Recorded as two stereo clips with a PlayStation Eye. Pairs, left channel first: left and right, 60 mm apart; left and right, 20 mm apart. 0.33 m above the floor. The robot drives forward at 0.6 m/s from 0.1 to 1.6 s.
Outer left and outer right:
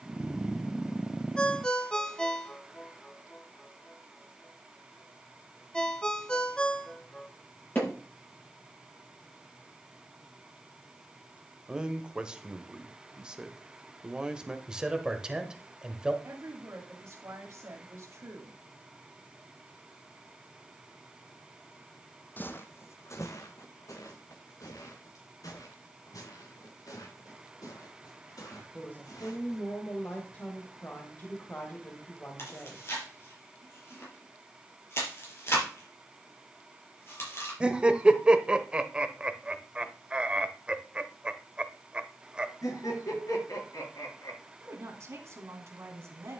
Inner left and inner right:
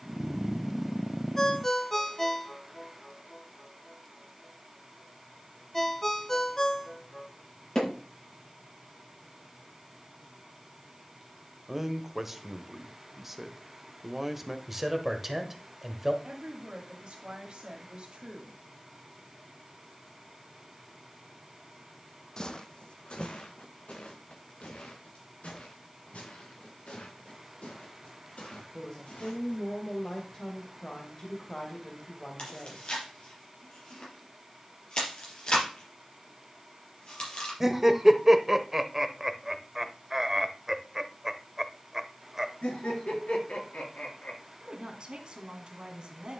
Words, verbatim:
Unquestionably, he said. The wise man... We set up our tent and felt... Every word that the squire said was true. There was a whole normal lifetime of crime to be crowded into one day. It would not take so long to write his letter.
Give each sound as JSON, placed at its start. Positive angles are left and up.
{"t": 1.4, "sound": "a ringtone", "side_deg": 15, "distance_m": 1.0}
{"t": 7.8, "sound": "hammering", "side_deg": 35, "distance_m": 7.5}
{"t": 11.7, "sound": "a man speaking", "side_deg": -15, "distance_m": 1.0}
{"t": 14.7, "sound": "a man speaking", "side_deg": -15, "distance_m": 1.2}
{"t": 16.2, "sound": "a woman speaking", "side_deg": -50, "distance_m": 2.5}
{"t": 22.4, "sound": "footsteps", "side_deg": 30, "distance_m": 0.8}
{"t": 28.7, "sound": "a woman speaking", "side_deg": 30, "distance_m": 1.5}
{"t": 32.4, "sound": "chewing", "side_deg": 45, "distance_m": 4.5}
{"t": 37.6, "sound": "laughter", "side_deg": -20, "distance_m": 0.9}
{"t": 42.6, "sound": "laughter", "side_deg": 75, "distance_m": 4.5}
{"t": 44.6, "sound": "a woman speaking", "side_deg": -50, "distance_m": 2.5}